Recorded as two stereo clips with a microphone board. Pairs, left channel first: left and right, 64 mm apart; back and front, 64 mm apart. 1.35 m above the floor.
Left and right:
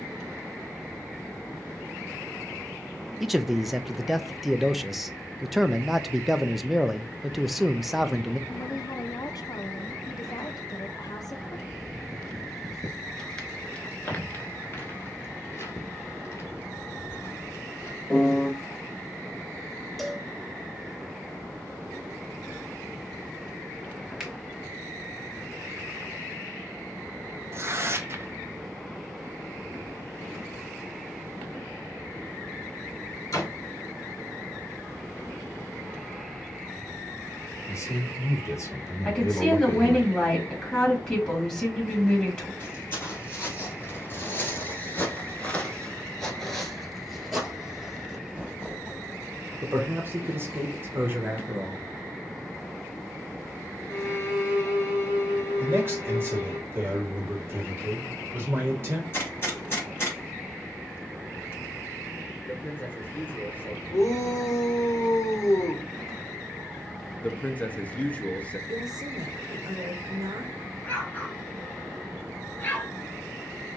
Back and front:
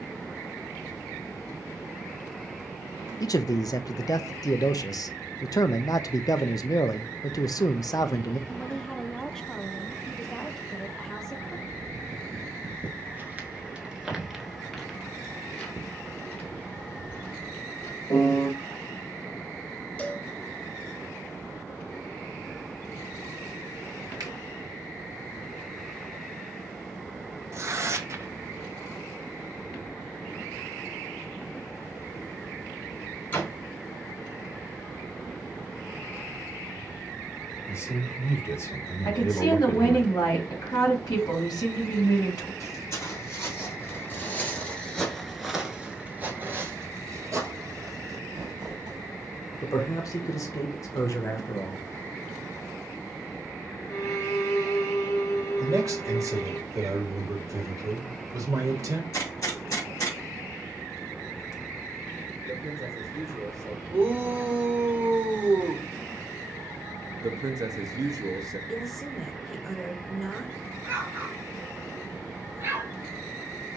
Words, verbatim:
Each of these, after the death of Theodosius, determined not to be governors merely, but to assume sovereign dominion. When we had a large parliament, we developed in it a House of Commons. I could see in the waning light a crowd of people who seemed to be moving towards. But perhaps he could escape exposure after all. The next incident that I remember vividly was my attempt. The princess, as usual, said, "Ooh!" The princess, as usual, said, "Innocent," he uttered, "not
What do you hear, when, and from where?
3.2 s a man speaking: 175° right, 0.5 m
8.5 s a woman speaking: 95° left, 0.7 m
11.7 s footsteps: 15° right, 1.9 m; by 18.0 s 130° left, 3 m
18.1 s a piano: 165° left, 2 m
20.0 s a cowbell: straight behind, 0.8 m
24.2 s a finger snap: 5° right, 1.8 m
27.5 s tearing paper: 45° right, 0.6 m
33.3 s a door slam: 120° left, 2.5 m
37.7 s a man speaking: 130° left, 1.6 m
39.0 s a woman speaking: 165° left, 2.5 m
42.6 s footsteps: 140° left, 2.5 m; by 48.2 s 15° right, 2.5 m
48.3 s crumpling: 20° right, 2.0 m
49.6 s a man speaking: 145° right, 0.9 m
53.9 s a violin: 135° left, 2 m
55.6 s a man speaking: 35° right, 1.7 m
59.1 s a gunshot: 145° left, 3 m
62.5 s a man speaking: 30° left, 1.2 m
63.9 s a shout: 55° left, 1.0 m
67.2 s a man speaking: 25° left, 0.8 m
68.7 s a woman speaking: 95° right, 1.0 m
70.8 s an explosion: 30° left, 1.4 m